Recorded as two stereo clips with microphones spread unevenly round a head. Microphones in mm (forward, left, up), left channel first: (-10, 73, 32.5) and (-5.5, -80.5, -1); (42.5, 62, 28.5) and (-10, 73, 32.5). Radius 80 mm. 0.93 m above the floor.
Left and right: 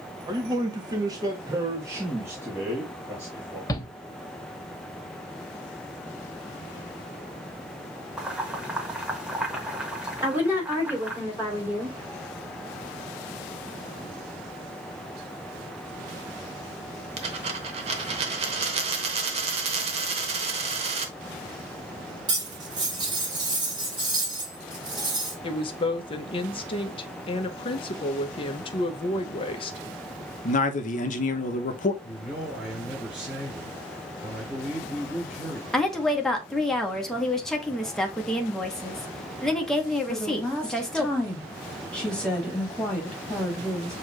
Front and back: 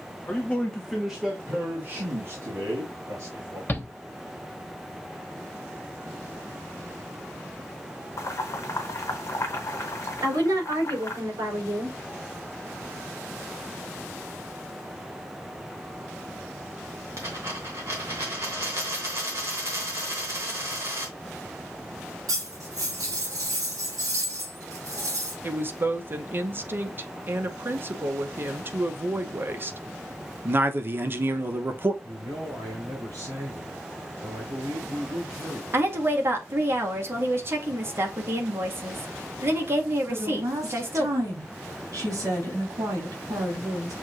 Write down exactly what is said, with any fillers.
Are you going to finish that pair of shoes today? Asked the father. I would not argue with him if I were you. It was both an instinct and a principle with him to avoid waste. Neither the engineer nor the report. You know, I am never sanguine, and I believe we were true. I had to wait about three hours while he was checking the stuff with the invoices. And then he gave me a receipt, which I still... time, she said in a quiet, hard voice.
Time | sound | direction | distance
0.3 | a man speaking | 50° right | 1.0 m
3.7 | a shout | 20° left | 1.1 m
8.2 | boiling | 5° left | 0.9 m
10.2 | a woman speaking | 160° right | 2.5 m
17.2 | a dropped coin | 140° right | 0.9 m
22.3 | cutlery clinking | 155° right | 2.5 m
25.4 | a woman speaking | 145° left | 0.6 m
30.4 | a man speaking | 130° left | 0.8 m
32.0 | a man speaking | 175° right | 3.5 m
35.7 | a woman speaking | 170° right | 1.0 m
40.1 | a woman speaking | straight behind | 2 m